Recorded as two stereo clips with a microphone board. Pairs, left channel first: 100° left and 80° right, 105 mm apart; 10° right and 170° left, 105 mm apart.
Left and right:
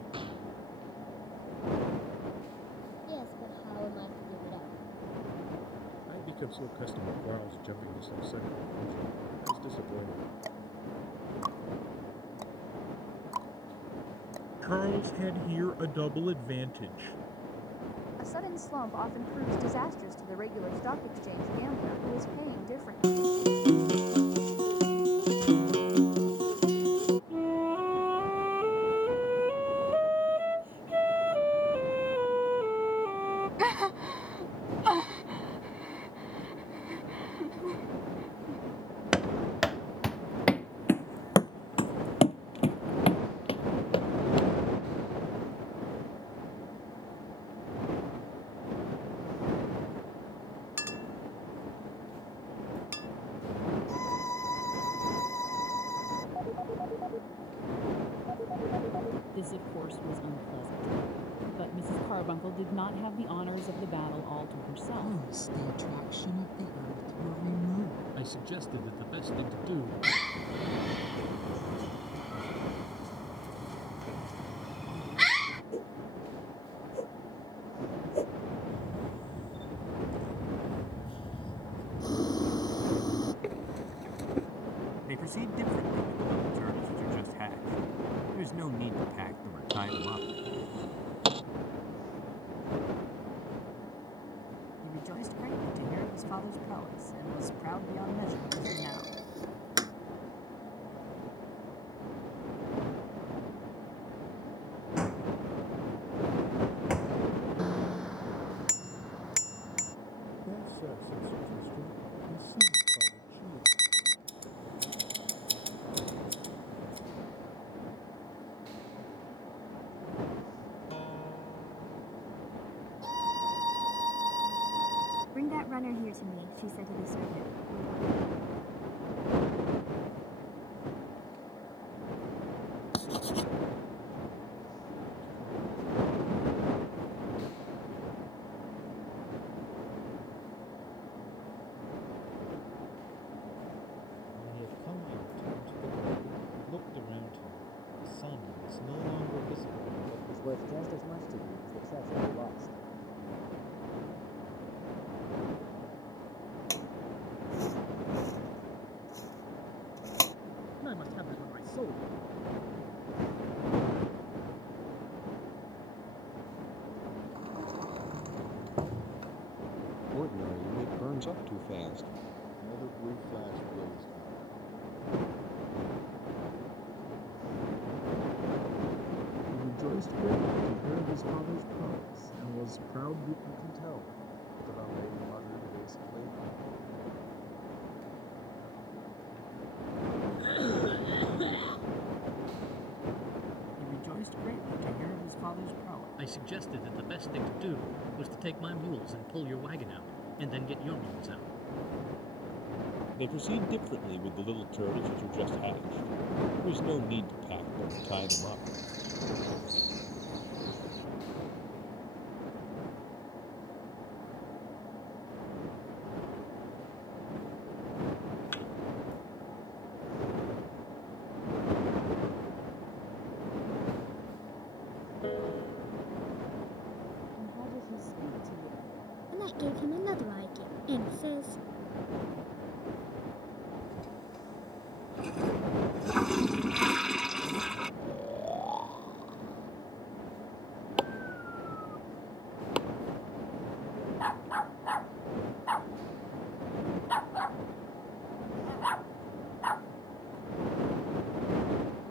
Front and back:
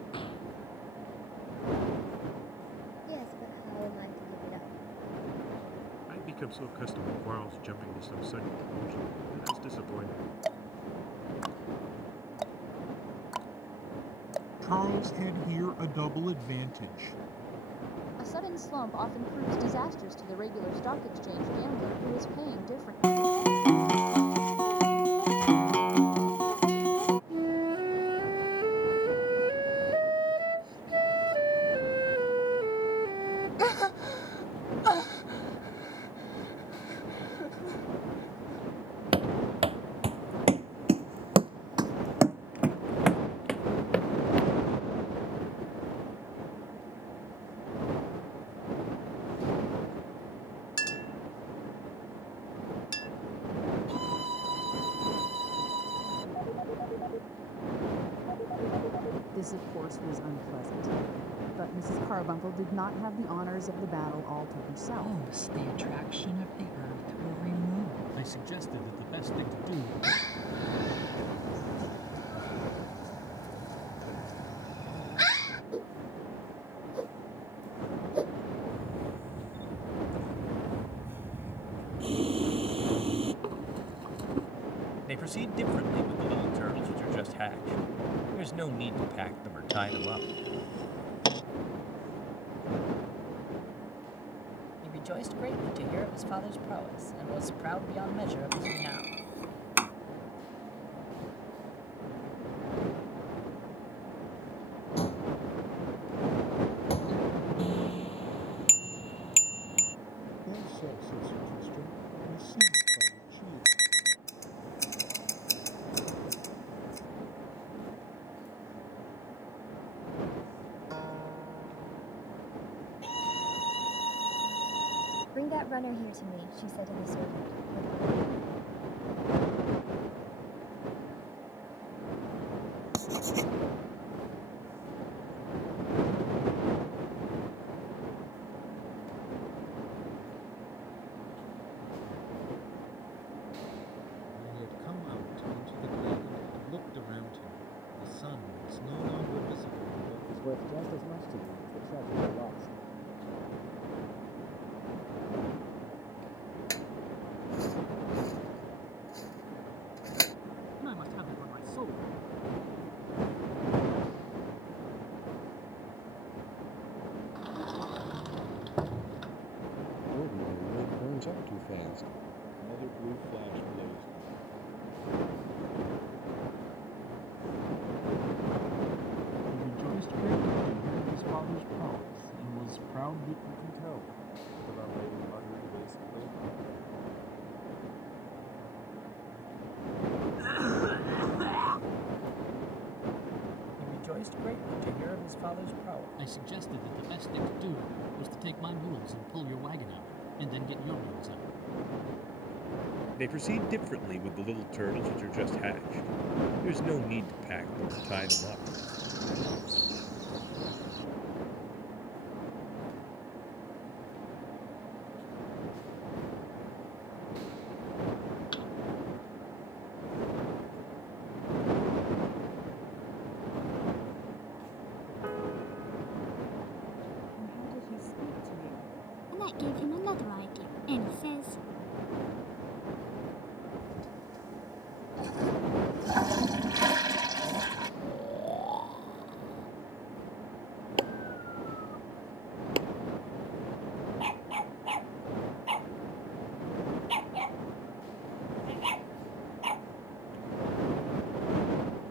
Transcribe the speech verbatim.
Yes, but how am I to give it up? I become so accustomed to Quarles jumping to some second conclusion. It's disappointing. Charles had here a double advantage. A sudden slump often proves disastrous to the regular stock exchange gambler who is paying differently. This, of course, was unpleasant. But Missus Carbuncle did not have the honors of the battle all to herself. Suppose the attraction of the earth were removed. I suggested that the best thing to do... They proceed differently with the little turtles which are just hatched. There's no need to pack them or tie them up. He rejoiced greatly to hear of his father's prowess, and was proud beyond measure of his renown. Yes, sir, said Sir Tristram. You seem quite achieved. Bring that runner here to me, she said to the servant. When he had come out into the glade and looked around him, the sun was no longer visible, but was worth just as much to him as the treasure he lost. Ordinarily, it burns up too fast. Another blue flash blazed. He rejoiced greatly to hear of his father's prowess, and was proud that you can tell. About Lady Marguerite, basically. He rejoiced greatly to hear of his father's prowess. I suggested that the best thing to do was to take my mules and pull your wagon out, and then get your mules out. They proceed differently with the little turtles which are just hatched. There's no need to pack them or tie them up. Gave him another idea, and he says,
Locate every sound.
0.1 s a gunshot: 45° right
3.1 s a woman speaking: 45° left
6.1 s a man speaking: 75° left
9.5 s ticking: 105° right
14.6 s a man speaking: 140° right
18.2 s a woman speaking: 45° left
23.0 s a guitar: 90° right
27.3 s a flute: 150° right
33.6 s a gasp: 15° right
39.1 s running footsteps: 165° right; by 44.5 s 65° left
50.8 s a clink: 25° right
53.9 s a violin: 160° left
56.4 s a phone ringing: 5° left
59.4 s a woman speaking: 115° left
65.0 s a woman speaking: 95° left
68.2 s a man speaking: 60° right
70.0 s a bird: 10° left
75.7 s a whoosh: 90° left
78.7 s a camera shutter: 100° left
82.0 s boiling: 150° left
83.4 s breathing: 165° right
85.1 s a man speaking: 105° right
89.7 s a clunk: 55° right
94.8 s a man speaking: 80° left
98.5 s a clunk: 125° right
105.0 s a door slam: 5° left
107.6 s a bicycle bell: 5° left
110.5 s a man speaking: 35° left
112.6 s an alarm: 120° left
114.3 s scissors: 70° right
120.9 s a guitar: 110° left
123.0 s a violin: 25° right
125.3 s a woman speaking: 25° right
132.9 s writing: 110° left
144.3 s a man speaking: 130° left
150.3 s a man speaking: 45° left
156.7 s a squeak: 40° left
160.8 s a man speaking: 140° left
167.3 s a sliding door: 105° right
170.1 s a man speaking: 5° left
172.6 s a man speaking: 145° left
179.5 s a man speaking: 120° right
183.4 s a man speaking: 55° left
190.4 s a cough: 105° left
193.8 s a man speaking: 140° left
196.2 s a man speaking: 160° right
203.2 s a man speaking: 75° left
207.9 s a bird: 135° right
218.5 s a thud: 30° left
225.2 s a piano: 105° left
227.4 s a woman speaking: 30° right
229.3 s a woman speaking: 40° right
233.8 s a toilet flushing: 165° right
238.0 s snoring: 25° left
241.0 s chopping: 160° right
244.2 s a dog barking: 170° left